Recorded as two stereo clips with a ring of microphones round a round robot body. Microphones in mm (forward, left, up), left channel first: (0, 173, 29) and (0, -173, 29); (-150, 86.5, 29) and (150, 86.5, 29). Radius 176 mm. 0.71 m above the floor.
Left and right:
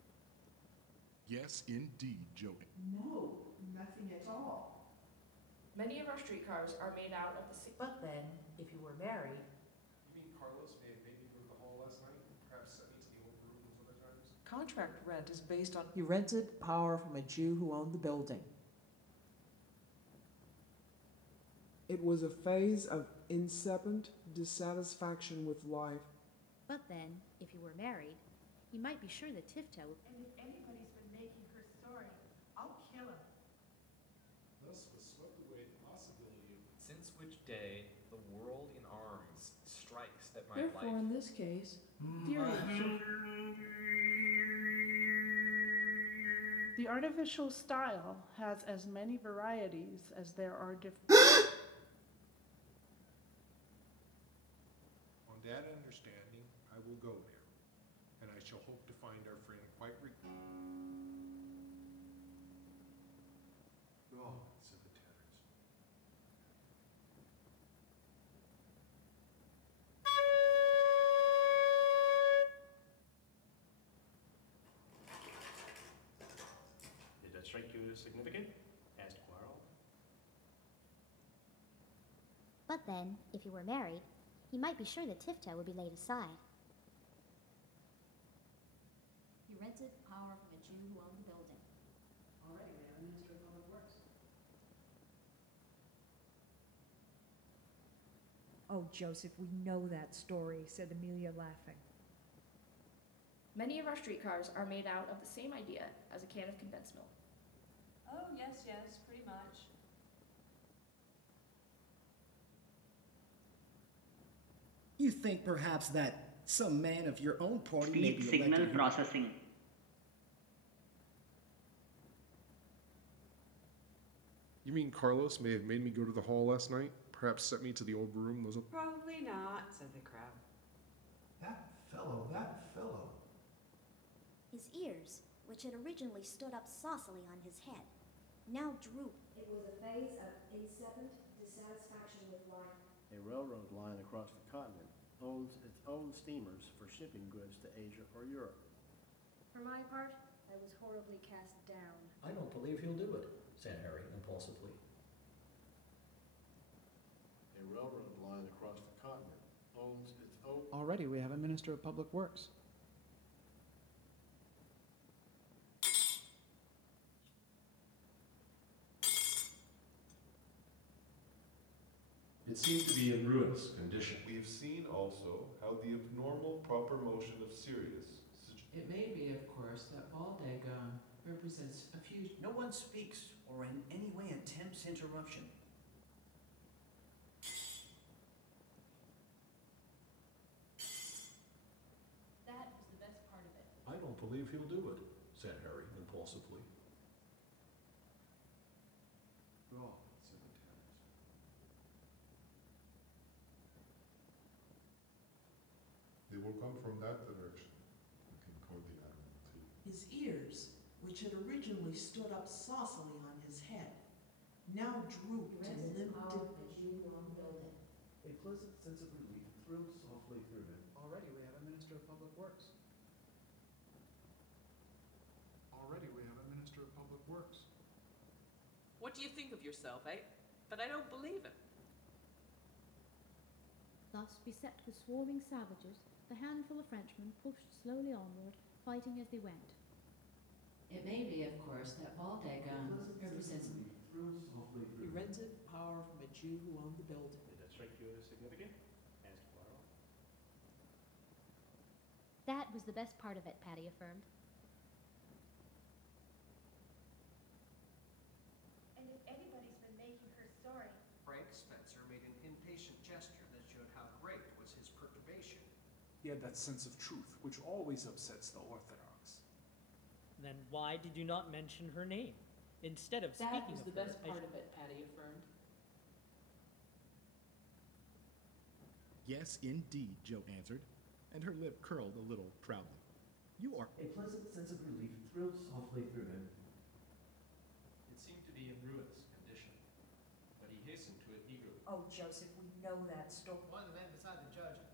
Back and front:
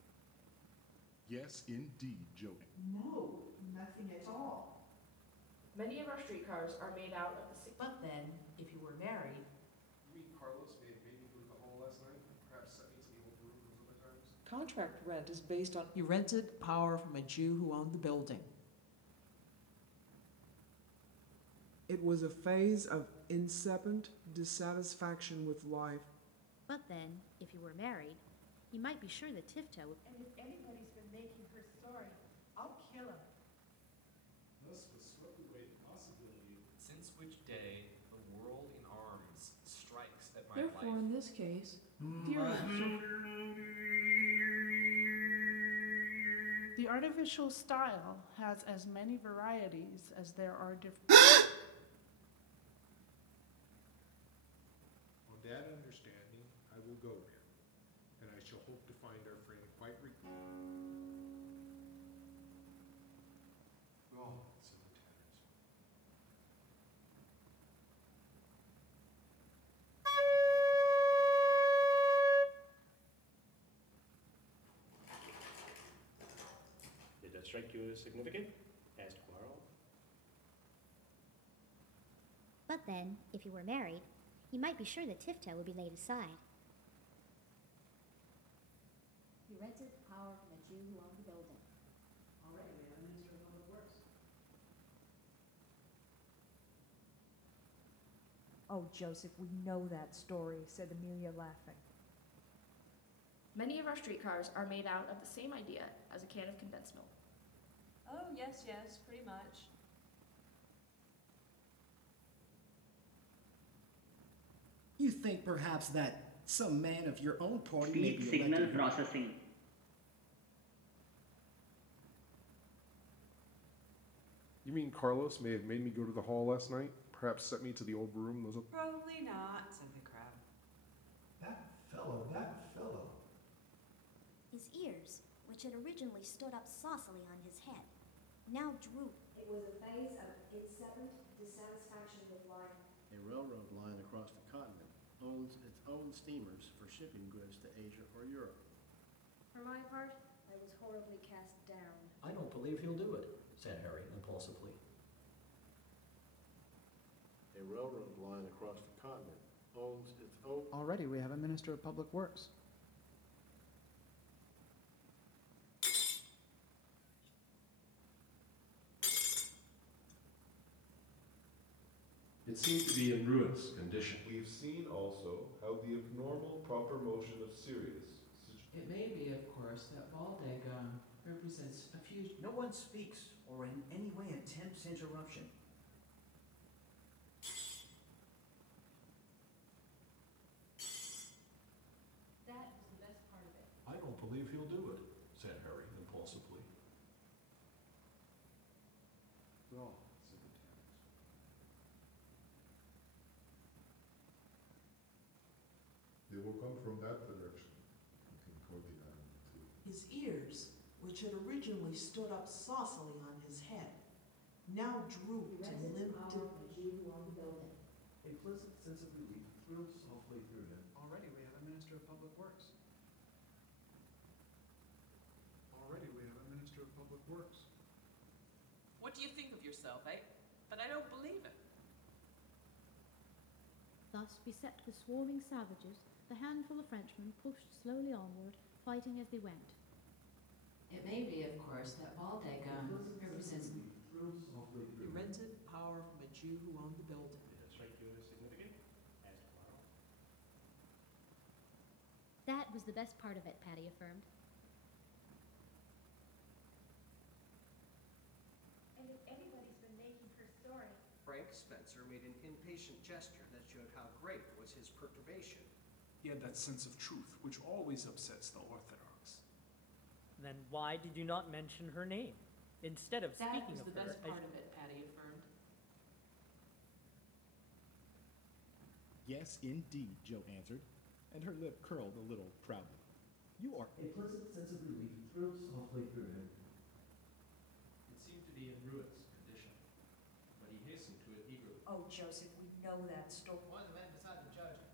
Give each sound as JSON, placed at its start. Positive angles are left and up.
{"t": 1.3, "sound": "a man speaking", "azimuth_deg": -90, "distance_m": 0.7}
{"t": 2.8, "sound": "a woman speaking", "azimuth_deg": -150, "distance_m": 7.0}
{"t": 5.7, "sound": "a woman speaking", "azimuth_deg": -85, "distance_m": 3.0}
{"t": 7.8, "sound": "a woman speaking", "azimuth_deg": 170, "distance_m": 3.0}
{"t": 10.1, "sound": "a man speaking", "azimuth_deg": -90, "distance_m": 6.5}
{"t": 14.5, "sound": "a woman speaking", "azimuth_deg": 65, "distance_m": 1.6}
{"t": 15.9, "sound": "a woman speaking", "azimuth_deg": -170, "distance_m": 0.9}
{"t": 21.9, "sound": "a woman speaking", "azimuth_deg": 20, "distance_m": 0.6}
{"t": 26.7, "sound": "a woman speaking", "azimuth_deg": 145, "distance_m": 0.7}
{"t": 30.1, "sound": "a woman speaking", "azimuth_deg": 115, "distance_m": 7.5}
{"t": 34.6, "sound": "a man speaking", "azimuth_deg": -130, "distance_m": 6.5}
{"t": 36.8, "sound": "a man speaking", "azimuth_deg": 5, "distance_m": 2.5}
{"t": 40.5, "sound": "a woman speaking", "azimuth_deg": 30, "distance_m": 1.0}
{"t": 42.0, "sound": "singing", "azimuth_deg": 125, "distance_m": 5.5}
{"t": 46.8, "sound": "a woman speaking", "azimuth_deg": 175, "distance_m": 1.0}
{"t": 51.1, "sound": "a gasp", "azimuth_deg": -10, "distance_m": 0.5}
{"t": 55.3, "sound": "a man speaking", "azimuth_deg": -125, "distance_m": 1.2}
{"t": 60.2, "sound": "a guitar", "azimuth_deg": -105, "distance_m": 5.5}
{"t": 64.1, "sound": "a man speaking", "azimuth_deg": -30, "distance_m": 5.0}
{"t": 70.0, "sound": "a flute", "azimuth_deg": 80, "distance_m": 0.8}
{"t": 74.7, "sound": "a drawer", "azimuth_deg": 180, "distance_m": 5.5}
{"t": 77.2, "sound": "a man speaking", "azimuth_deg": 60, "distance_m": 2.5}
{"t": 82.7, "sound": "a woman speaking", "azimuth_deg": 25, "distance_m": 0.5}
{"t": 89.5, "sound": "a woman speaking", "azimuth_deg": -80, "distance_m": 1.5}
{"t": 92.4, "sound": "a man speaking", "azimuth_deg": -135, "distance_m": 9.5}
{"t": 98.7, "sound": "a woman speaking", "azimuth_deg": -115, "distance_m": 0.5}
{"t": 103.5, "sound": "a woman speaking", "azimuth_deg": 150, "distance_m": 1.6}
{"t": 108.0, "sound": "a woman speaking", "azimuth_deg": 90, "distance_m": 4.0}
{"t": 115.0, "sound": "a man speaking", "azimuth_deg": -40, "distance_m": 1.0}
{"t": 117.8, "sound": "a man speaking", "azimuth_deg": -60, "distance_m": 1.1}
{"t": 124.7, "sound": "a man speaking", "azimuth_deg": -100, "distance_m": 0.6}
{"t": 128.7, "sound": "a woman speaking", "azimuth_deg": -5, "distance_m": 2.0}
{"t": 131.4, "sound": "a man speaking", "azimuth_deg": -50, "distance_m": 5.0}
{"t": 134.5, "sound": "a woman speaking", "azimuth_deg": 180, "distance_m": 1.2}
{"t": 139.3, "sound": "a woman speaking", "azimuth_deg": -160, "distance_m": 6.0}
{"t": 143.1, "sound": "a man speaking", "azimuth_deg": 10, "distance_m": 1.5}
{"t": 149.5, "sound": "a woman speaking", "azimuth_deg": -135, "distance_m": 1.6}
{"t": 152.2, "sound": "a man speaking", "azimuth_deg": 150, "distance_m": 3.0}
{"t": 157.5, "sound": "a man speaking", "azimuth_deg": 85, "distance_m": 2.5}
{"t": 160.7, "sound": "a man speaking", "azimuth_deg": -130, "distance_m": 0.5}
{"t": 165.8, "sound": "cutlery clinking", "azimuth_deg": 125, "distance_m": 1.4}
{"t": 172.5, "sound": "a man speaking", "azimuth_deg": -125, "distance_m": 8.5}
{"t": 174.2, "sound": "a man speaking", "azimuth_deg": -75, "distance_m": 3.0}
{"t": 178.7, "sound": "a woman speaking", "azimuth_deg": -130, "distance_m": 2.5}
{"t": 182.4, "sound": "a man speaking", "azimuth_deg": -100, "distance_m": 3.0}
{"t": 187.4, "sound": "cutlery clinking", "azimuth_deg": -135, "distance_m": 8.5}
{"t": 192.5, "sound": "a woman speaking", "azimuth_deg": -65, "distance_m": 4.0}
{"t": 193.9, "sound": "a man speaking", "azimuth_deg": -35, "distance_m": 3.0}
{"t": 199.7, "sound": "a man speaking", "azimuth_deg": -115, "distance_m": 1.5}
{"t": 206.3, "sound": "a man speaking", "azimuth_deg": -115, "distance_m": 3.5}
{"t": 209.8, "sound": "a woman speaking", "azimuth_deg": 155, "distance_m": 5.5}
{"t": 215.5, "sound": "a woman speaking", "azimuth_deg": -110, "distance_m": 9.5}
{"t": 218.2, "sound": "a man speaking", "azimuth_deg": 170, "distance_m": 3.0}
{"t": 220.9, "sound": "a man speaking", "azimuth_deg": -170, "distance_m": 3.0}
{"t": 225.7, "sound": "a man speaking", "azimuth_deg": -55, "distance_m": 2.0}
{"t": 229.0, "sound": "a woman speaking", "azimuth_deg": 0, "distance_m": 1.5}
{"t": 234.1, "sound": "a woman speaking", "azimuth_deg": 145, "distance_m": 0.7}
{"t": 240.9, "sound": "a woman speaking", "azimuth_deg": -160, "distance_m": 7.5}
{"t": 242.7, "sound": "a man speaking", "azimuth_deg": -130, "distance_m": 7.5}
{"t": 245.0, "sound": "a woman speaking", "azimuth_deg": 25, "distance_m": 2.0}
{"t": 247.5, "sound": "a man speaking", "azimuth_deg": -25, "distance_m": 4.5}
{"t": 252.5, "sound": "a woman speaking", "azimuth_deg": 175, "distance_m": 0.6}
{"t": 259.0, "sound": "a woman speaking", "azimuth_deg": -115, "distance_m": 3.5}
{"t": 261.3, "sound": "a man speaking", "azimuth_deg": 120, "distance_m": 6.0}
{"t": 266.2, "sound": "a man speaking", "azimuth_deg": 170, "distance_m": 1.7}
{"t": 270.4, "sound": "a woman speaking", "azimuth_deg": 110, "distance_m": 0.6}
{"t": 273.4, "sound": "a woman speaking", "azimuth_deg": 15, "distance_m": 2.5}
{"t": 279.2, "sound": "a man speaking", "azimuth_deg": -120, "distance_m": 0.5}
{"t": 284.0, "sound": "a man speaking", "azimuth_deg": -115, "distance_m": 4.5}
{"t": 288.1, "sound": "a man speaking", "azimuth_deg": -115, "distance_m": 5.0}
{"t": 291.9, "sound": "a woman speaking", "azimuth_deg": 170, "distance_m": 4.0}
{"t": 293.7, "sound": "a man speaking", "azimuth_deg": -40, "distance_m": 4.0}